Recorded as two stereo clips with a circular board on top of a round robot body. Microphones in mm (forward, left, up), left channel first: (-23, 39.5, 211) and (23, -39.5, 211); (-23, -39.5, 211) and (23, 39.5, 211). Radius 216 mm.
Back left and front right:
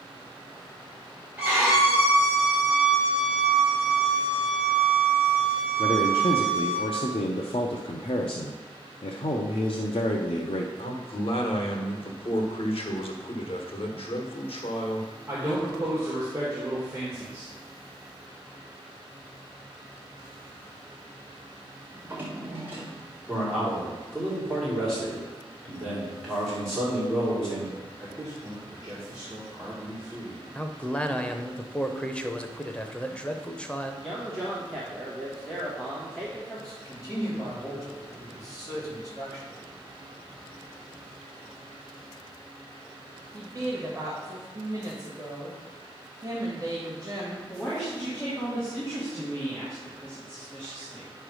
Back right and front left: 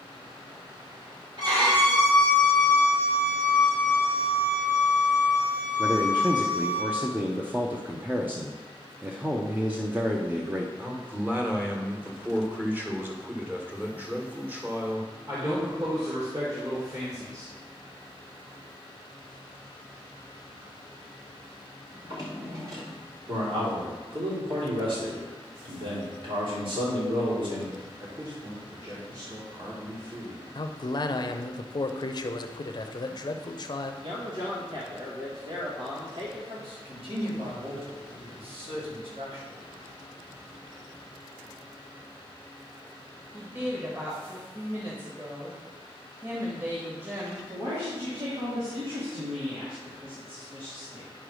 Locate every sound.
1.4 s a violin: 25° left, 3 m
5.8 s a man speaking: 135° left, 0.7 m
10.8 s a man speaking: 130° left, 1.5 m
15.3 s a man speaking: 10° left, 1.7 m
21.9 s a drawer: 10° left, 1.3 m
23.3 s a man speaking: 35° left, 3 m
28.0 s a man speaking: 20° left, 2.0 m
30.6 s a man speaking: 160° right, 0.6 m
34.0 s a man speaking: 35° left, 1.6 m
36.9 s a man speaking: 65° left, 4 m
43.3 s a woman speaking: 5° left, 1.8 m
47.5 s a woman speaking: 45° left, 3.5 m